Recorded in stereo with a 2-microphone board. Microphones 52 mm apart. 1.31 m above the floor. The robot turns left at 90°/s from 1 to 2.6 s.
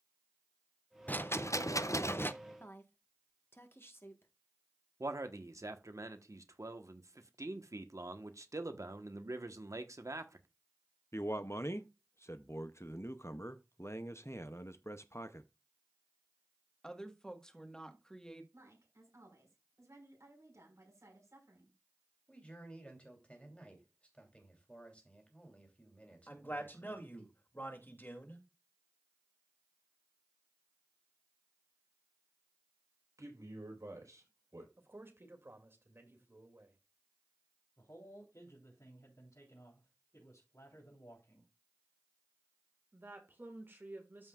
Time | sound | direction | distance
1.1 | a rattle | 150° left | 0.5 m
2.6 | a woman speaking | 45° left (ahead or behind) | 1.3 m
5.0 | a man speaking | 70° right (ahead or behind) | 1.1 m
11.1 | a man speaking | 55° left (ahead or behind) | 0.6 m
16.8 | a woman speaking | 15° left (ahead or behind) | 1.4 m
18.5 | a woman speaking | 70° right (ahead or behind) | 5 m
22.3 | a man speaking | 20° left (ahead or behind) | 3 m
26.3 | a man speaking | 40° left (ahead or behind) | 2.5 m
33.2 | a man speaking | 80° right | 4.5 m
34.8 | a man speaking | 45° right (ahead or behind) | 2.5 m
37.8 | a man speaking | 80° left | 3.5 m
42.9 | a woman speaking | 40° right (ahead or behind) | 1.8 m